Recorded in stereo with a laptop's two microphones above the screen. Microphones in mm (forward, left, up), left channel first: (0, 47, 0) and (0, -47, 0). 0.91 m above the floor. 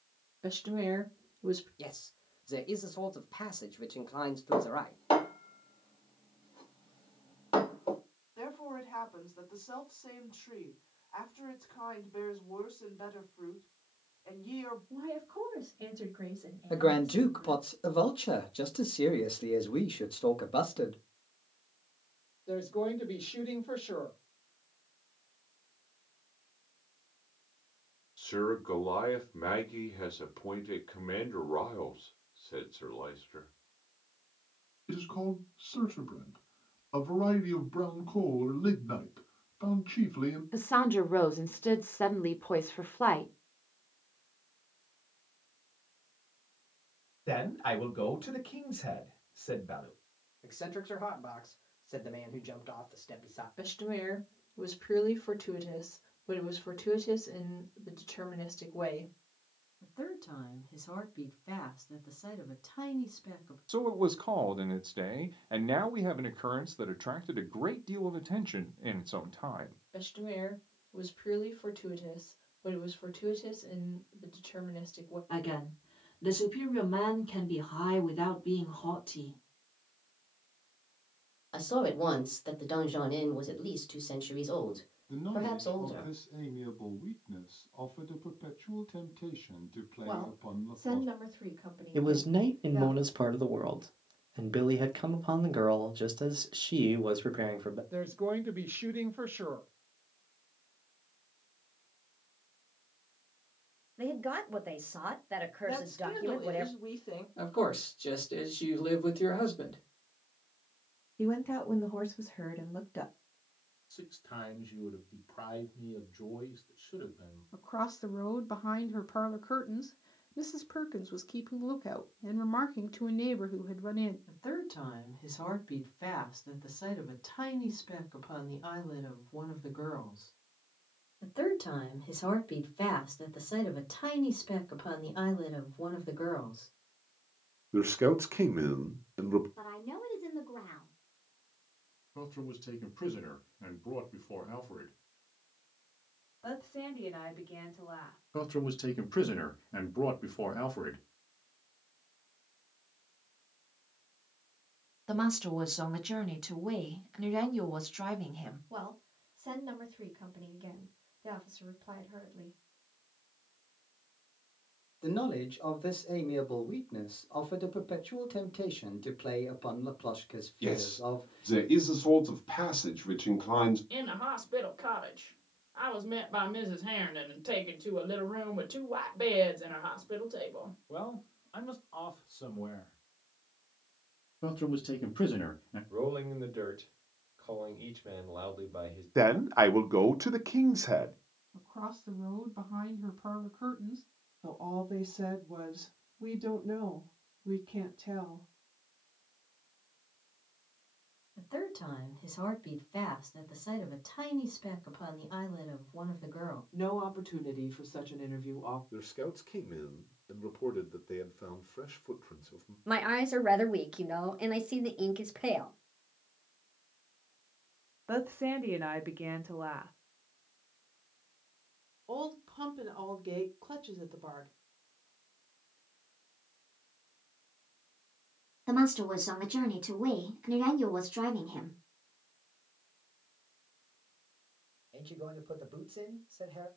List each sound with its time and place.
0.4 s a woman speaking: 40° right (ahead or behind), 0.7 m
1.8 s a man speaking: 50° left (ahead or behind), 0.6 m
4.5 s dishes clattering: 85° left, 1.8 m
8.4 s a woman speaking: 65° left (ahead or behind), 2 m
14.9 s a woman speaking: 40° right (ahead or behind), 1.5 m
16.7 s a man speaking: 70° left (ahead or behind), 0.8 m
22.5 s a woman speaking: 75° left (ahead or behind), 1.9 m
28.2 s a man speaking: 55° left (ahead or behind), 2 m
34.9 s a man speaking: 70° left (ahead or behind), 2.5 m
40.5 s a woman speaking: 20° left (ahead or behind), 0.7 m
47.3 s a man speaking: 85° left, 2.5 m
50.4 s a man speaking: 45° left (ahead or behind), 0.8 m
53.6 s a woman speaking: 35° left (ahead or behind), 0.9 m
59.8 s a woman speaking: 45° left (ahead or behind), 1.5 m
63.7 s a man speaking: 55° right (ahead or behind), 0.5 m
69.9 s a woman speaking: 60° left (ahead or behind), 1.8 m
75.3 s a woman speaking: 80° left, 2 m
81.5 s a woman speaking: 60° left (ahead or behind), 1.6 m
85.1 s a man speaking: 75° left (ahead or behind), 2.5 m
90.0 s a woman speaking: 50° right (ahead or behind), 1.4 m
91.9 s a man speaking: 55° right (ahead or behind), 0.7 m
97.9 s a woman speaking: 25° right (ahead or behind), 0.5 m
104.0 s a woman speaking: 20° right (ahead or behind), 0.8 m
105.7 s a woman speaking: 50° left (ahead or behind), 1.0 m
107.4 s a man speaking: 80° left, 1.7 m
111.2 s a woman speaking: 25° left (ahead or behind), 0.6 m
113.9 s a man speaking: 50° left (ahead or behind), 2.5 m
117.5 s a woman speaking: 40° left (ahead or behind), 0.6 m
124.3 s a woman speaking: 55° left (ahead or behind), 1.8 m
131.2 s a woman speaking: 65° left (ahead or behind), 2 m
137.7 s a man speaking: 30° right (ahead or behind), 0.6 m
139.6 s a woman speaking: 75° left (ahead or behind), 2.5 m
142.2 s a man speaking: 45° left (ahead or behind), 1.8 m
146.4 s a woman speaking: 60° left (ahead or behind), 2.5 m
148.3 s a man speaking: 45° left (ahead or behind), 0.8 m
155.1 s a woman speaking: 5° right (ahead or behind), 1.0 m
158.7 s a woman speaking: 60° right (ahead or behind), 1.3 m
165.0 s a man speaking: 65° left (ahead or behind), 1.4 m
170.6 s a man speaking: 65° left (ahead or behind), 1.8 m
173.9 s a woman speaking: 50° right (ahead or behind), 1.4 m
180.9 s a man speaking: 70° left (ahead or behind), 2.5 m
184.4 s a man speaking: 60° left (ahead or behind), 0.7 m
185.9 s a man speaking: 45° right (ahead or behind), 1.3 m
189.2 s a man speaking: 35° right (ahead or behind), 0.5 m
191.5 s a woman speaking: 60° right (ahead or behind), 1.5 m
194.4 s a woman speaking: 65° right (ahead or behind), 1.4 m
201.4 s a woman speaking: 55° left (ahead or behind), 2.5 m
206.7 s a woman speaking: 65° left (ahead or behind), 1.7 m
208.9 s a man speaking: 35° left (ahead or behind), 0.8 m
212.9 s a woman speaking: 10° right (ahead or behind), 0.6 m
218.1 s a woman speaking: 25° right (ahead or behind), 0.6 m
222.1 s a woman speaking: 65° right (ahead or behind), 1.0 m
228.7 s a woman speaking: 15° right (ahead or behind), 1.2 m
234.9 s a man speaking: 70° right (ahead or behind), 1.2 m